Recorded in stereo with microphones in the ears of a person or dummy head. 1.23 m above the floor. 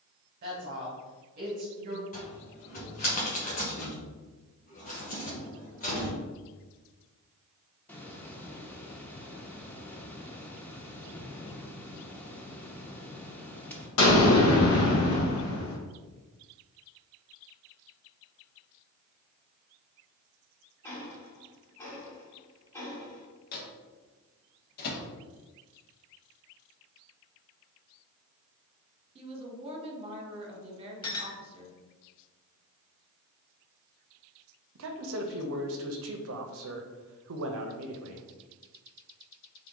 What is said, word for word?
That's all. It's your He was a warm admirer of the American officer. The captain said a few words to his chief officer, who went out immediately.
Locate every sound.
0.4 s a woman speaking: 45° right (ahead or behind), 1.2 m
2.1 s a cupboard door: 40° left (ahead or behind), 1.1 m
7.9 s a hiss: 10° left (ahead or behind), 1.0 m
14.0 s an explosion: 85° left, 1.2 m
20.8 s ticking: 20° left (ahead or behind), 2 m
23.5 s a microwave: 55° left (ahead or behind), 0.9 m
29.1 s a woman speaking: 30° right (ahead or behind), 1.2 m
31.0 s a clink: 25° left (ahead or behind), 0.8 m
34.8 s a man speaking: 75° right (ahead or behind), 0.7 m